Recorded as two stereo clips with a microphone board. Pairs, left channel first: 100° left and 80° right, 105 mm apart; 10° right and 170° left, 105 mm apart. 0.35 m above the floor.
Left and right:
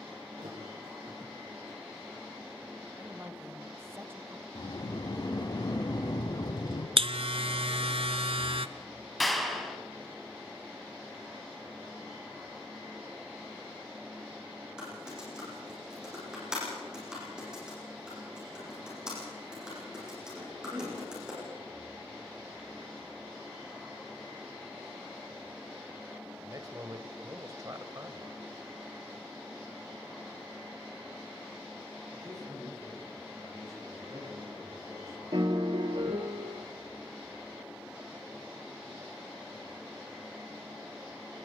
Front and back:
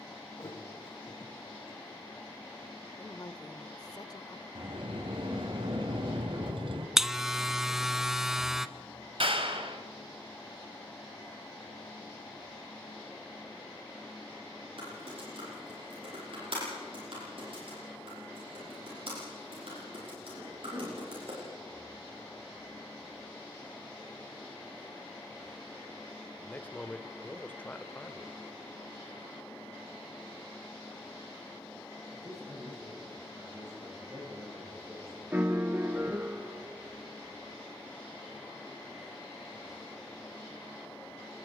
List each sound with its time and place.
0.4 s a thud: 50° right, 7.5 m
3.0 s a woman speaking: 30° right, 1.0 m
4.5 s a sliding door: 145° left, 1.7 m
7.0 s a buzzer: 105° right, 0.7 m
9.2 s a clap: 170° right, 1.9 m
14.8 s typing on a keyboard: 165° right, 9.5 m
20.3 s a cough: 140° right, 5 m
26.4 s a man speaking: 75° right, 1.1 m
32.1 s a man speaking: 135° right, 9 m
35.3 s a piano: 120° right, 1.1 m